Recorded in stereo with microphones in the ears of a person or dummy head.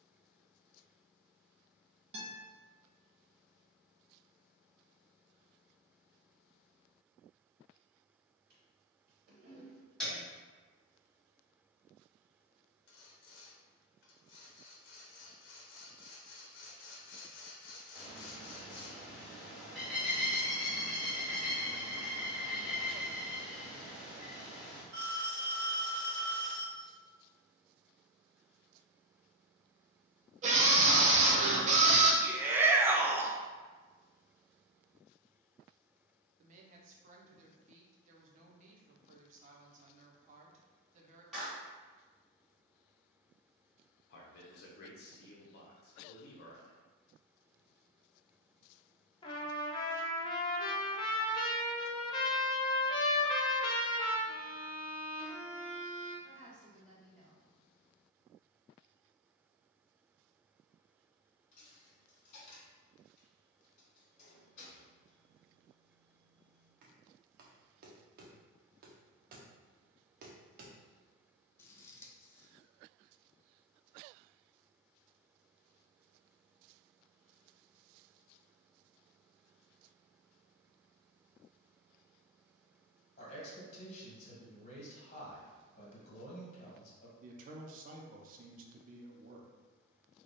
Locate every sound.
2.1 s a guitar: 30° right (ahead or behind), 1.3 m
8.5 s a toilet flushing: 55° right (ahead or behind), 1.0 m
10.0 s a piano: 5° left (ahead or behind), 1.8 m
12.9 s sawing: 70° left (ahead or behind), 0.8 m
17.9 s a bird: centre (ahead or behind), 1.1 m
24.9 s a phone ringing: 60° right (ahead or behind), 1.1 m
30.4 s a scream: 40° right (ahead or behind), 1.0 m
32.2 s a shout: 10° right (ahead or behind), 0.6 m
36.4 s a woman speaking: 45° right (ahead or behind), 0.8 m
41.3 s a clap: centre (ahead or behind), 1.6 m
44.1 s a man speaking: 60° left (ahead or behind), 0.7 m
49.2 s a trumpet: 30° left (ahead or behind), 0.5 m
54.3 s a violin: 55° right (ahead or behind), 1.2 m
56.2 s a woman speaking: 5° left (ahead or behind), 1.5 m
61.5 s a dropped coin: 45° left (ahead or behind), 1.7 m
66.8 s knocking: 50° right (ahead or behind), 0.7 m
71.6 s scissors: 20° left (ahead or behind), 0.6 m
83.2 s a man speaking: 45° left (ahead or behind), 1.7 m
87.2 s a man speaking: 50° right (ahead or behind), 0.6 m